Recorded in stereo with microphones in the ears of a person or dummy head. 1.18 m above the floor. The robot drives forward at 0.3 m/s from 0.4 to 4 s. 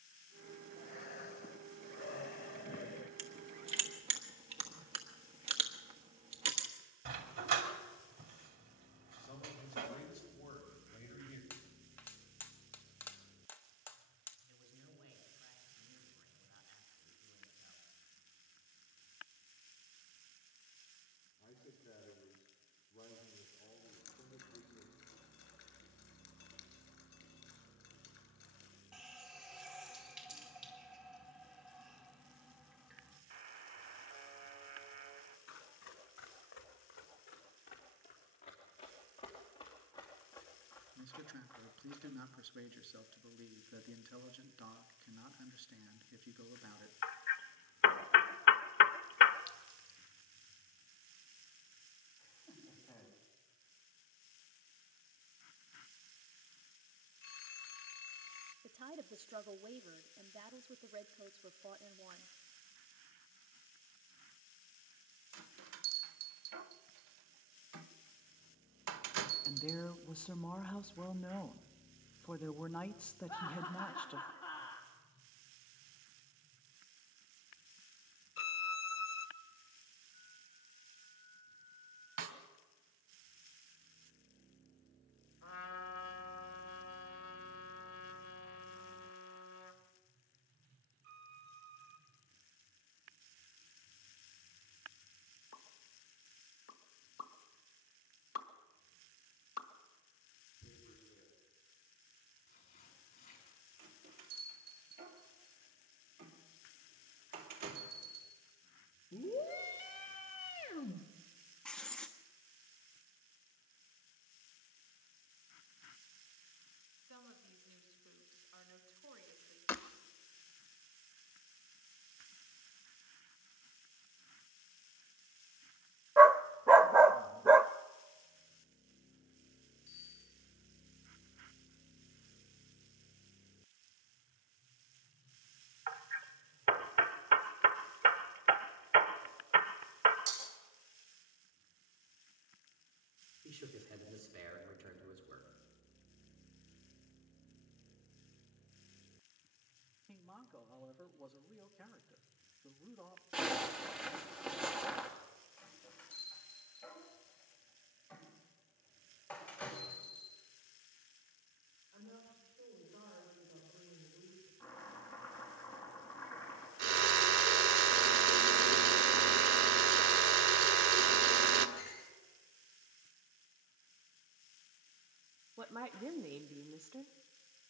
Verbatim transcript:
Some of his greatest work in later years. There was no way to practice maneuvering without actually doing so. I think that it was rising with all the extended wisdom. Mister Trapper, please do not persuade yourself to believe that the intelligent dog cannot understand if you go about it. The tide of the struggle wavered, and battles with the Redcoats were fought and won. And there was Sir Marhaus well known, for there were knights that he had matched. Some of these new spooks are notoriously cheap. He shook his head in despair and returned to his work. King Manco, however, was a real character. The Rudolph... I'm not fully sorry about bringing the loot. What might your name be, mister?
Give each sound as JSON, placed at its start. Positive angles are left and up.
{"t": 0.8, "sound": "breathing", "side_deg": 35, "distance_m": 0.8}
{"t": 3.2, "sound": "crushing", "side_deg": -30, "distance_m": 1.3}
{"t": 7.0, "sound": "a dog barking", "side_deg": -50, "distance_m": 2.5}
{"t": 9.2, "sound": "a man speaking", "side_deg": 35, "distance_m": 5.0}
{"t": 11.5, "sound": "a pop", "side_deg": 10, "distance_m": 1.0}
{"t": 14.5, "sound": "a man speaking", "side_deg": -80, "distance_m": 3.0}
{"t": 21.4, "sound": "a man speaking", "side_deg": 40, "distance_m": 2.5}
{"t": 23.9, "sound": "dripping", "side_deg": 85, "distance_m": 4.5}
{"t": 28.9, "sound": "a running tap", "side_deg": -5, "distance_m": 2.5}
{"t": 33.3, "sound": "a buzzer", "side_deg": -60, "distance_m": 1.7}
{"t": 35.5, "sound": "running footsteps", "side_deg": 75, "distance_m": 5.0}
{"t": 41.0, "sound": "a man speaking", "side_deg": -70, "distance_m": 1.4}
{"t": 47.0, "sound": "hammering", "side_deg": 65, "distance_m": 0.7}
{"t": 49.5, "sound": "a clink", "side_deg": 55, "distance_m": 0.7}
{"t": 52.2, "sound": "laughter", "side_deg": 15, "distance_m": 7.0}
{"t": 57.2, "sound": "a phone ringing", "side_deg": 65, "distance_m": 0.8}
{"t": 58.6, "sound": "a woman speaking", "side_deg": -30, "distance_m": 0.6}
{"t": 65.3, "sound": "a bell", "side_deg": -80, "distance_m": 0.8}
{"t": 69.5, "sound": "a woman speaking", "side_deg": 5, "distance_m": 0.9}
{"t": 73.3, "sound": "laughter", "side_deg": 15, "distance_m": 3.0}
{"t": 78.4, "sound": "a violin", "side_deg": 65, "distance_m": 1.1}
{"t": 80.1, "sound": "a flute", "side_deg": 30, "distance_m": 5.5}
{"t": 82.2, "sound": "a snare drum", "side_deg": -65, "distance_m": 2.0}
{"t": 85.4, "sound": "a trumpet", "side_deg": 80, "distance_m": 1.8}
{"t": 91.0, "sound": "a violin", "side_deg": -70, "distance_m": 4.5}
{"t": 95.5, "sound": "a pop", "side_deg": 80, "distance_m": 1.5}
{"t": 100.6, "sound": "tearing paper", "side_deg": 40, "distance_m": 5.5}
{"t": 103.8, "sound": "a bell", "side_deg": -50, "distance_m": 3.0}
{"t": 109.1, "sound": "a scream", "side_deg": 35, "distance_m": 2.5}
{"t": 111.7, "sound": "writing", "side_deg": 5, "distance_m": 1.2}
{"t": 117.0, "sound": "a woman speaking", "side_deg": -80, "distance_m": 1.9}
{"t": 119.7, "sound": "breaking glass", "side_deg": 15, "distance_m": 0.7}
{"t": 126.2, "sound": "a dog barking", "side_deg": -10, "distance_m": 0.6}
{"t": 129.9, "sound": "a bicycle bell", "side_deg": 55, "distance_m": 5.0}
{"t": 135.9, "sound": "hammering", "side_deg": -45, "distance_m": 1.1}
{"t": 140.3, "sound": "breaking glass", "side_deg": -55, "distance_m": 5.0}
{"t": 143.4, "sound": "a man speaking", "side_deg": -45, "distance_m": 3.0}
{"t": 150.1, "sound": "a man speaking", "side_deg": 0, "distance_m": 1.6}
{"t": 153.3, "sound": "a zipper", "side_deg": -5, "distance_m": 2.0}
{"t": 155.6, "sound": "a bell", "side_deg": 5, "distance_m": 6.0}
{"t": 161.9, "sound": "a woman speaking", "side_deg": -65, "distance_m": 4.0}
{"t": 164.6, "sound": "chopping", "side_deg": 10, "distance_m": 8.0}
{"t": 166.8, "sound": "a drill", "side_deg": -65, "distance_m": 1.4}
{"t": 171.8, "sound": "a clink", "side_deg": 65, "distance_m": 9.0}
{"t": 175.6, "sound": "a woman speaking", "side_deg": -15, "distance_m": 1.6}